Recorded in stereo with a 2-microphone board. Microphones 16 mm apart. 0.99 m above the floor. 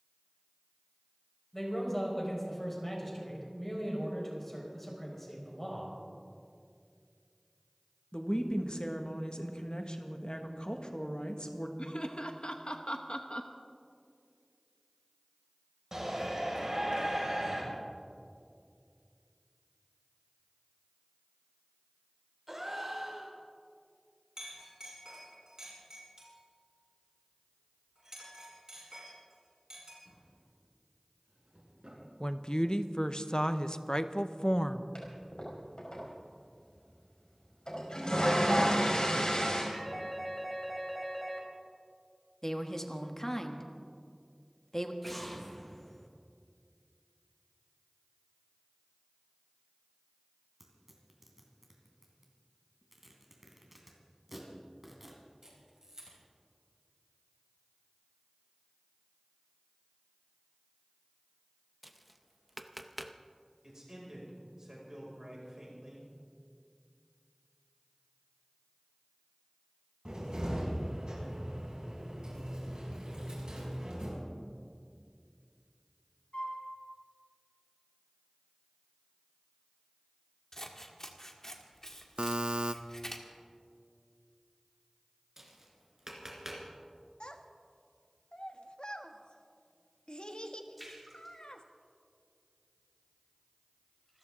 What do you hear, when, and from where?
1.5 s a man speaking: 10° left (ahead or behind), 4.5 m
8.1 s a woman speaking: 60° left (ahead or behind), 1.5 m
11.8 s laughter: 75° left (ahead or behind), 0.8 m
15.9 s a shout: 35° right (ahead or behind), 5.5 m
22.5 s a gasp: 25° right (ahead or behind), 2.5 m
24.4 s a clink: 45° right (ahead or behind), 7 m
30.1 s a drawer: 70° right (ahead or behind), 6.5 m
32.2 s a woman speaking: 45° left (ahead or behind), 0.7 m
35.0 s a toilet flushing: 55° left (ahead or behind), 4 m
39.7 s a phone ringing: 15° left (ahead or behind), 3 m
42.4 s a woman speaking: 30° left (ahead or behind), 1.2 m
45.0 s an explosion: 10° left (ahead or behind), 1.5 m
50.6 s tearing paper: 10° right (ahead or behind), 3 m
55.4 s a camera shutter: 40° right (ahead or behind), 5.5 m
61.8 s tapping: centre (ahead or behind), 0.6 m
63.6 s a man speaking: 35° right (ahead or behind), 5.5 m
70.0 s a cupboard door: 55° right (ahead or behind), 6 m
76.3 s a flute: 85° left, 5.5 m
80.5 s scissors: 25° left (ahead or behind), 1.4 m
82.2 s a buzzer: 75° right (ahead or behind), 0.6 m
85.4 s tapping: 25° right (ahead or behind), 3 m
87.2 s a child speaking: 70° left (ahead or behind), 1.3 m
90.8 s a splash: 5° left (ahead or behind), 6.5 m